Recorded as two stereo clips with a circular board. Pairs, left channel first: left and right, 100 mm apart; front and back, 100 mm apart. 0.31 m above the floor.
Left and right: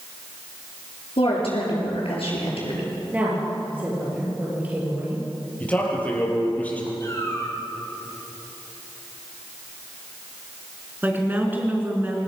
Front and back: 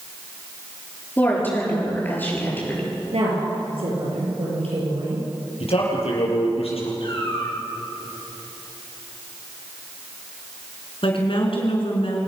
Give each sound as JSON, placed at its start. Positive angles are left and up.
{"t": 1.2, "sound": "a woman speaking", "azimuth_deg": 70, "distance_m": 7.5}
{"t": 3.1, "sound": "a woman speaking", "azimuth_deg": -165, "distance_m": 6.5}
{"t": 5.6, "sound": "a man speaking", "azimuth_deg": 15, "distance_m": 7.0}
{"t": 7.0, "sound": "a cat meowing", "azimuth_deg": 30, "distance_m": 5.5}
{"t": 11.0, "sound": "a woman speaking", "azimuth_deg": -20, "distance_m": 4.5}